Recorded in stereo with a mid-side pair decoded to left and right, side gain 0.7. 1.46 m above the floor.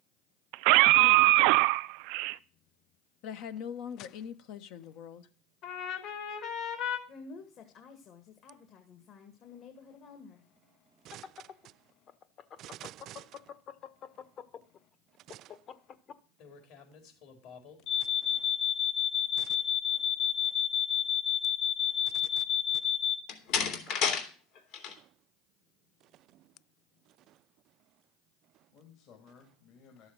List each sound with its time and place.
0.5 s a scream: 70° right, 0.5 m
3.2 s a woman speaking: 65° left, 1.1 m
5.6 s a trumpet: 60° left, 2.5 m
7.1 s a woman speaking: 50° left, 1.8 m
11.1 s laughter: 40° left, 1.3 m
16.4 s a man speaking: 65° left, 4.5 m
17.9 s an alarm: 55° left, 3.5 m
23.3 s a door slam: 65° left, 2.5 m
28.7 s a man speaking: 55° left, 3 m